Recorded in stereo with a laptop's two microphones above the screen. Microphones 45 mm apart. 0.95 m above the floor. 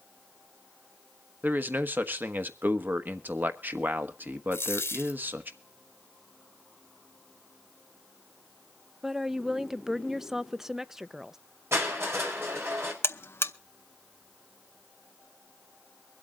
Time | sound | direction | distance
1.4 | a man speaking | 45° right (ahead or behind) | 1.3 m
4.5 | a dropped coin | 70° left (ahead or behind) | 1.8 m
9.0 | a woman speaking | 10° right (ahead or behind) | 0.6 m
11.7 | crushing | 70° right (ahead or behind) | 4.5 m
13.0 | a buzzer | 65° left (ahead or behind) | 0.7 m